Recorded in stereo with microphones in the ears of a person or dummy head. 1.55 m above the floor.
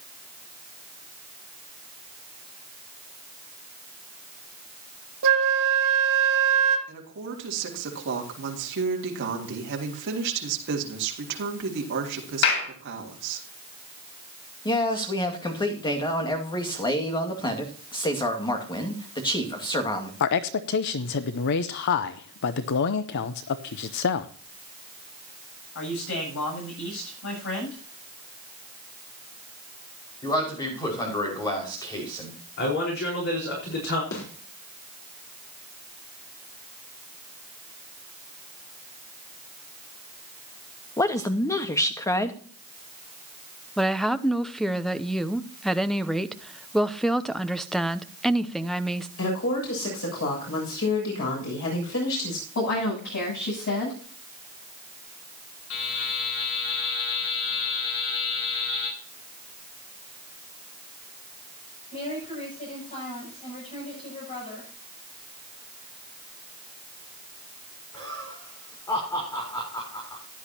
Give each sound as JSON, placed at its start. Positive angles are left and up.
{"t": 5.2, "sound": "a flute", "side_deg": -70, "distance_m": 2.0}
{"t": 6.9, "sound": "a woman speaking", "side_deg": -65, "distance_m": 3.0}
{"t": 12.4, "sound": "a clap", "side_deg": 75, "distance_m": 6.5}
{"t": 14.7, "sound": "a man speaking", "side_deg": 15, "distance_m": 2.0}
{"t": 20.2, "sound": "a man speaking", "side_deg": 50, "distance_m": 0.7}
{"t": 25.8, "sound": "a man speaking", "side_deg": 65, "distance_m": 8.5}
{"t": 30.2, "sound": "a man speaking", "side_deg": 15, "distance_m": 5.5}
{"t": 32.6, "sound": "a man speaking", "side_deg": 55, "distance_m": 4.5}
{"t": 34.1, "sound": "a snare drum", "side_deg": 85, "distance_m": 4.0}
{"t": 41.0, "sound": "a woman speaking", "side_deg": 10, "distance_m": 1.3}
{"t": 43.8, "sound": "a woman speaking", "side_deg": -5, "distance_m": 0.6}
{"t": 49.2, "sound": "a woman speaking", "side_deg": 85, "distance_m": 7.0}
{"t": 52.5, "sound": "a woman speaking", "side_deg": 60, "distance_m": 9.5}
{"t": 55.7, "sound": "a buzzer", "side_deg": 85, "distance_m": 9.5}
{"t": 61.9, "sound": "a woman speaking", "side_deg": 30, "distance_m": 8.0}
{"t": 67.9, "sound": "laughter", "side_deg": 10, "distance_m": 4.0}